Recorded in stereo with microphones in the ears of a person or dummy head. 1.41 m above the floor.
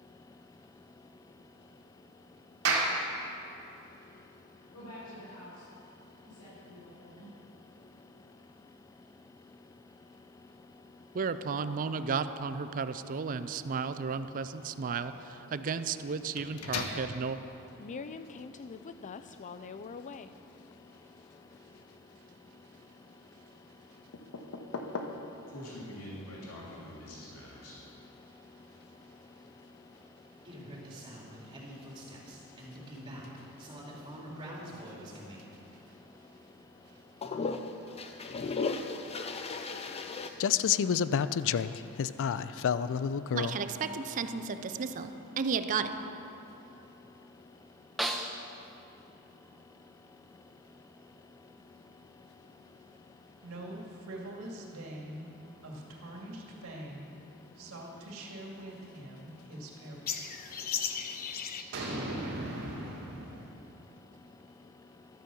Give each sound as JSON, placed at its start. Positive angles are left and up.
{"t": 2.6, "sound": "a clap", "side_deg": -90, "distance_m": 2.5}
{"t": 4.7, "sound": "a woman speaking", "side_deg": 80, "distance_m": 5.5}
{"t": 11.2, "sound": "a man speaking", "side_deg": -45, "distance_m": 0.5}
{"t": 16.4, "sound": "a microwave", "side_deg": 80, "distance_m": 1.2}
{"t": 17.8, "sound": "a woman speaking", "side_deg": 45, "distance_m": 0.5}
{"t": 24.1, "sound": "knocking", "side_deg": 75, "distance_m": 1.2}
{"t": 25.5, "sound": "a man speaking", "side_deg": 85, "distance_m": 3.5}
{"t": 30.4, "sound": "a man speaking", "side_deg": -30, "distance_m": 4.0}
{"t": 37.2, "sound": "a toilet flushing", "side_deg": 35, "distance_m": 0.6}
{"t": 40.4, "sound": "a man speaking", "side_deg": 70, "distance_m": 0.5}
{"t": 43.3, "sound": "a woman speaking", "side_deg": -45, "distance_m": 0.7}
{"t": 48.0, "sound": "a snare drum", "side_deg": 0, "distance_m": 0.5}
{"t": 53.4, "sound": "a woman speaking", "side_deg": -85, "distance_m": 2.5}
{"t": 60.1, "sound": "a bird", "side_deg": 50, "distance_m": 0.5}
{"t": 61.7, "sound": "an explosion", "side_deg": -55, "distance_m": 2.5}